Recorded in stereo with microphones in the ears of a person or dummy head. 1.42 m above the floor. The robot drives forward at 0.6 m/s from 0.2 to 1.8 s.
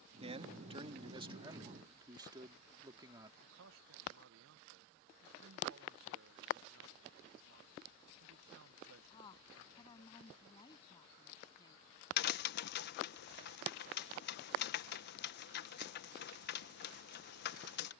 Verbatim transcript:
And, turning to Mister Henry, who stood looking on. Lukashka and Maryanka became voluntarily agnostic to his mother, and he found pleasure. Ah, but our minds light up in the state.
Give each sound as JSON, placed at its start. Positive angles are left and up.
{"t": 0.2, "sound": "a man speaking", "side_deg": -35}
{"t": 3.4, "sound": "a man speaking", "side_deg": -70}
{"t": 9.1, "sound": "a woman speaking", "side_deg": 25}
{"t": 12.2, "sound": "a crack", "side_deg": 60}